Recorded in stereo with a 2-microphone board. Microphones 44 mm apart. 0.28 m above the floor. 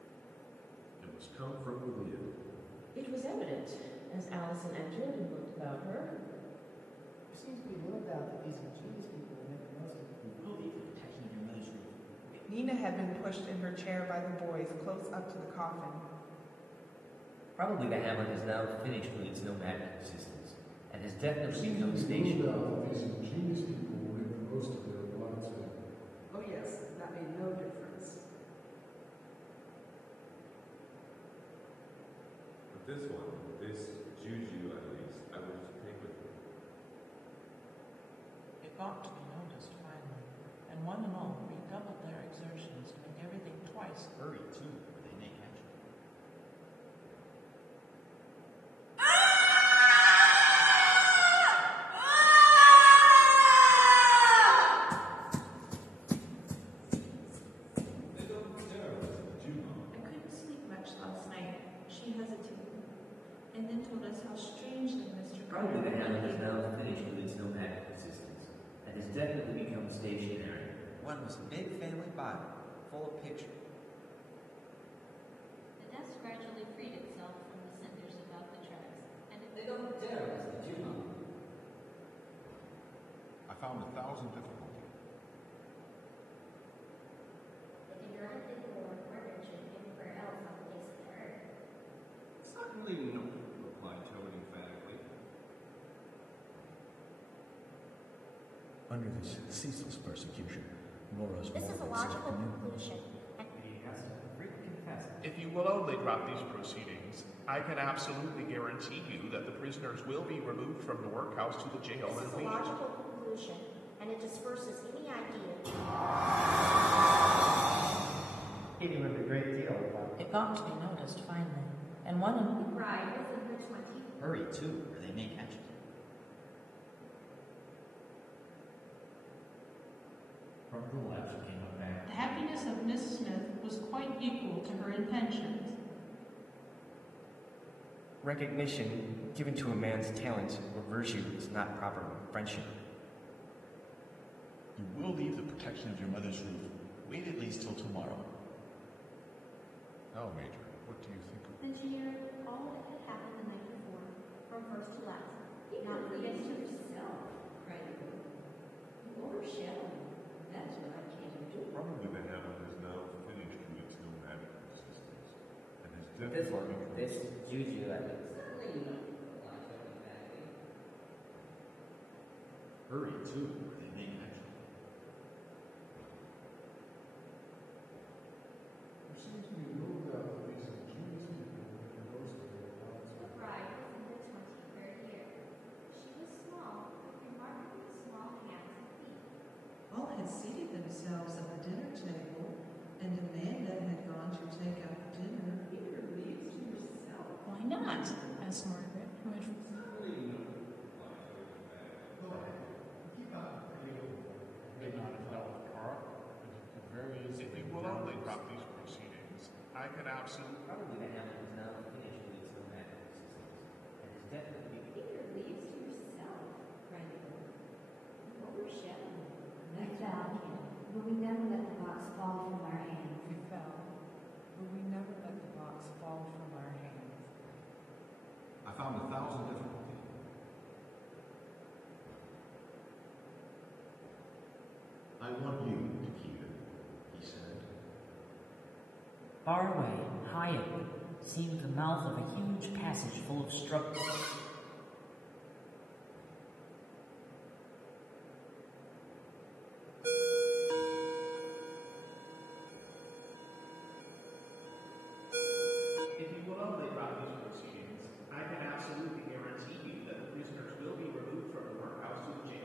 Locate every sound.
1.0 s a man speaking: 25° right (ahead or behind), 2.5 m
3.0 s a woman speaking: 20° right (ahead or behind), 1.5 m
7.3 s a man speaking: 50° left (ahead or behind), 2.5 m
10.2 s a man speaking: 50° right (ahead or behind), 2.5 m
12.5 s a woman speaking: 15° left (ahead or behind), 1.1 m
17.6 s a man speaking: 25° right (ahead or behind), 1.7 m
21.4 s a man speaking: 50° right (ahead or behind), 3.5 m
26.3 s a woman speaking: 35° left (ahead or behind), 3 m
32.7 s a man speaking: 10° left (ahead or behind), 3 m
38.6 s a woman speaking: 25° right (ahead or behind), 1.4 m
44.2 s a man speaking: 25° left (ahead or behind), 1.3 m
49.0 s a scream: 55° right (ahead or behind), 2 m
54.9 s footsteps: 5° right (ahead or behind), 1.1 m; by 59.1 s 75° left (ahead or behind), 2 m
58.1 s a man speaking: 30° left (ahead or behind), 4.5 m
59.9 s a woman speaking: 15° right (ahead or behind), 3 m
65.5 s a man speaking: 65° right (ahead or behind), 3.5 m
71.0 s a man speaking: 5° right (ahead or behind), 1.4 m
75.8 s a woman speaking: 25° right (ahead or behind), 2.5 m
79.5 s a man speaking: 35° left (ahead or behind), 6 m
83.5 s a man speaking: 30° left (ahead or behind), 1.2 m
87.9 s a woman speaking: centre (ahead or behind), 4.5 m
92.4 s a man speaking: 55° right (ahead or behind), 2 m
98.9 s a man speaking: 10° right (ahead or behind), 1.0 m
101.5 s a woman speaking: 25° right (ahead or behind), 1.1 m
103.5 s a man speaking: 55° left (ahead or behind), 2.5 m
105.2 s a woman speaking: 15° right (ahead or behind), 1.1 m
112.0 s a woman speaking: 20° right (ahead or behind), 1.2 m
115.7 s a sliding door: 25° right (ahead or behind), 3 m
118.8 s a man speaking: 45° right (ahead or behind), 1.5 m
120.2 s a woman speaking: 35° right (ahead or behind), 1.3 m
122.6 s a woman speaking: 45° right (ahead or behind), 3.5 m
124.2 s a man speaking: 15° left (ahead or behind), 1.6 m
130.7 s a man speaking: 50° left (ahead or behind), 2 m
132.1 s a woman speaking: centre (ahead or behind), 2.5 m
138.2 s a man speaking: 10° left (ahead or behind), 1.1 m
144.8 s a man speaking: 25° left (ahead or behind), 1.3 m
150.1 s a man speaking: 5° right (ahead or behind), 0.9 m
151.6 s a woman speaking: 55° left (ahead or behind), 2.5 m
155.7 s a woman speaking: 20° right (ahead or behind), 5.5 m
161.7 s a man speaking: 40° right (ahead or behind), 1.2 m
166.2 s a man speaking: 45° left (ahead or behind), 2 m
168.2 s a man speaking: 30° left (ahead or behind), 5.5 m
172.9 s a man speaking: 60° right (ahead or behind), 3 m
179.1 s a man speaking: 55° left (ahead or behind), 2.5 m
183.2 s a woman speaking: 50° right (ahead or behind), 2.5 m
189.9 s a woman speaking: 10° left (ahead or behind), 3 m
195.7 s a woman speaking: 30° left (ahead or behind), 6 m
197.5 s a woman speaking: 15° right (ahead or behind), 1.3 m
199.6 s a man speaking: 40° left (ahead or behind), 5.5 m
202.2 s a man speaking: 70° left (ahead or behind), 4.5 m
204.8 s a man speaking: 15° right (ahead or behind), 1.4 m
207.4 s a woman speaking: centre (ahead or behind), 1.4 m
210.7 s a man speaking: 40° left (ahead or behind), 1.7 m
214.9 s a woman speaking: 30° right (ahead or behind), 5 m
219.7 s a woman speaking: 15° left (ahead or behind), 5.5 m
223.2 s a woman speaking: 5° left (ahead or behind), 1.6 m
228.7 s a man speaking: 40° right (ahead or behind), 3 m
235.2 s a man speaking: 10° right (ahead or behind), 3 m
239.5 s a man speaking: 50° left (ahead or behind), 1.4 m
243.9 s a cupboard door: 30° right (ahead or behind), 1.6 m
250.0 s a ringtone: 65° right (ahead or behind), 0.6 m
256.2 s a woman speaking: 65° right (ahead or behind), 3 m